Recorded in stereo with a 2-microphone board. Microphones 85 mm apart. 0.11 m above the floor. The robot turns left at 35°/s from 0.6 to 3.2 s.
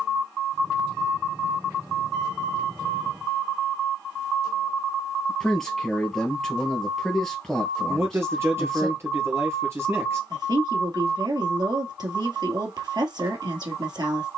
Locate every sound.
5.3 s a man speaking: 5° left (ahead or behind), 3 m
7.9 s a man speaking: 30° right (ahead or behind), 2.5 m
10.3 s a woman speaking: 55° right (ahead or behind), 2.0 m